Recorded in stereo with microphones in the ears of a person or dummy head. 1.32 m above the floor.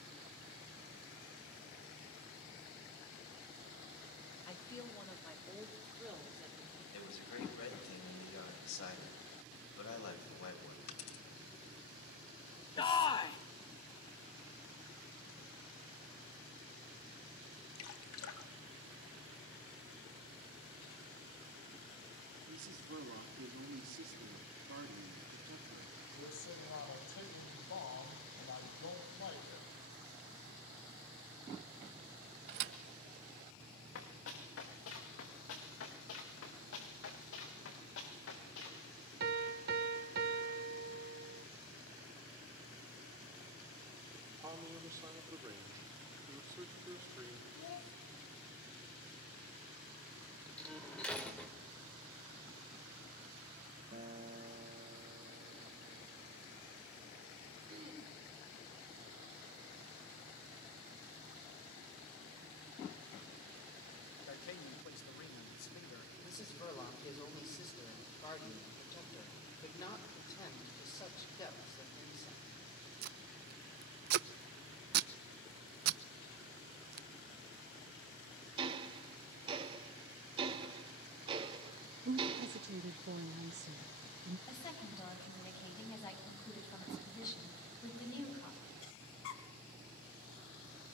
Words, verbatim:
I feel one of my old thrills at the... There was a great red thing in the yard beside it, but I like the white one. Die! Missus Verloc was only sister, guardian, protector. Listen, I'm taking the bomb, and I don't like it. On the other side of the ring, we will switch to a screen. D'Artagnan placed the ring on his finger. Missus Verloc, his only sister, guardian, protector, could not pretend to such depths of insight. Hesitated for an answer. A second door communicating, as I concluded from its position, with the new copy.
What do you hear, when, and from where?
4.5 s a woman speaking: 25° left (ahead or behind), 2.5 m; by 6.8 s 5° right (ahead or behind), 5.5 m
6.9 s a man speaking: 75° left (ahead or behind), 6.5 m
10.9 s a dropped coin: 55° left (ahead or behind), 2.5 m
12.8 s a shout: 25° left (ahead or behind), 1.8 m
17.8 s dripping: 85° left, 2.5 m
22.5 s a man speaking: 85° right, 2.5 m
26.1 s a man speaking: 70° left (ahead or behind), 7.5 m
32.5 s a thud: 60° right (ahead or behind), 2 m
34.0 s running footsteps: 80° left, 7.5 m; by 38.9 s 75° left (ahead or behind), 9 m
39.2 s a piano: 55° right (ahead or behind), 1.1 m
44.3 s a man speaking: 15° right (ahead or behind), 4.5 m
47.5 s a child speaking: 65° left (ahead or behind), 3.5 m
50.6 s a door slam: 10° left (ahead or behind), 4 m
53.9 s a guitar: 45° right (ahead or behind), 1.6 m
57.7 s throat clearing: 25° right (ahead or behind), 5.5 m
64.3 s a man speaking: 75° left (ahead or behind), 1.8 m
66.2 s a man speaking: 25° left (ahead or behind), 6 m
73.0 s tape being pulled: 60° right (ahead or behind), 0.7 m
78.6 s ticking: 30° right (ahead or behind), 1.3 m
82.0 s a woman speaking: 50° right (ahead or behind), 0.7 m
84.5 s a woman speaking: 25° left (ahead or behind), 8 m
88.8 s breathing: 75° left (ahead or behind), 3.5 m